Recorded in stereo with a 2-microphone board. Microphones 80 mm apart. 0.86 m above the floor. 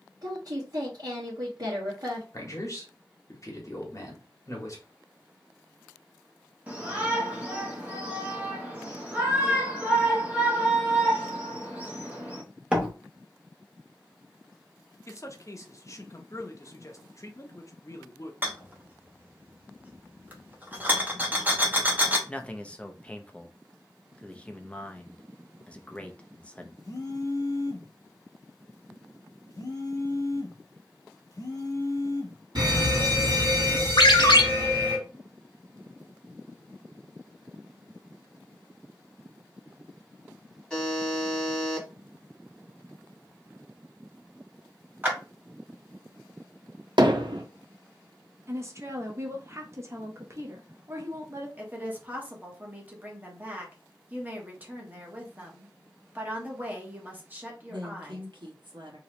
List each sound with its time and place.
0.2 s a woman speaking: 50° right (ahead or behind), 1.2 m
2.3 s a man speaking: 40° left (ahead or behind), 1.2 m
6.7 s a shout: 15° right (ahead or behind), 0.8 m
12.7 s a door slam: 10° right (ahead or behind), 1.1 m
15.1 s a man speaking: 40° left (ahead or behind), 0.7 m
18.4 s a rattle: 20° right (ahead or behind), 0.9 m
22.3 s a man speaking: 15° left (ahead or behind), 0.5 m
26.8 s a phone buzzing: 45° left (ahead or behind), 0.8 m
32.5 s a fire alarm: 60° right (ahead or behind), 2.5 m
34.0 s a ringtone: 70° left (ahead or behind), 0.7 m
40.7 s a buzzer: 5° left (ahead or behind), 1.1 m
45.0 s a clap: 25° right (ahead or behind), 1.6 m
47.0 s hammering: 75° right (ahead or behind), 0.6 m
48.5 s a woman speaking: 35° right (ahead or behind), 0.8 m
51.6 s a woman speaking: 20° right (ahead or behind), 1.1 m
57.7 s a woman speaking: 75° right (ahead or behind), 1.4 m